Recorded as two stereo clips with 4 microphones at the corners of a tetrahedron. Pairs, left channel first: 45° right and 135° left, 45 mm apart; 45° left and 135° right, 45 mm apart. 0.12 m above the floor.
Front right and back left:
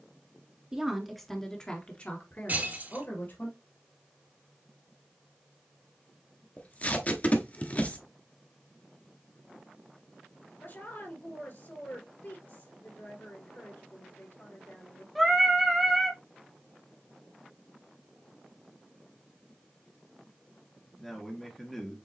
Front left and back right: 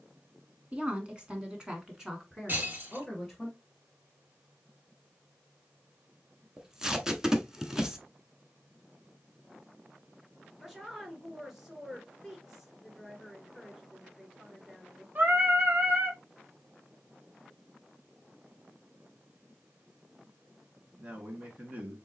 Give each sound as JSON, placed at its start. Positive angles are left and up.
{"t": 0.7, "sound": "a woman speaking", "azimuth_deg": -165, "distance_m": 1.3}
{"t": 2.5, "sound": "breaking glass", "azimuth_deg": -175, "distance_m": 2.5}
{"t": 6.6, "sound": "tape being pulled", "azimuth_deg": -65, "distance_m": 0.8}
{"t": 10.6, "sound": "a woman speaking", "azimuth_deg": -55, "distance_m": 1.8}
{"t": 15.2, "sound": "singing", "azimuth_deg": -135, "distance_m": 1.4}
{"t": 21.0, "sound": "a man speaking", "azimuth_deg": -125, "distance_m": 1.6}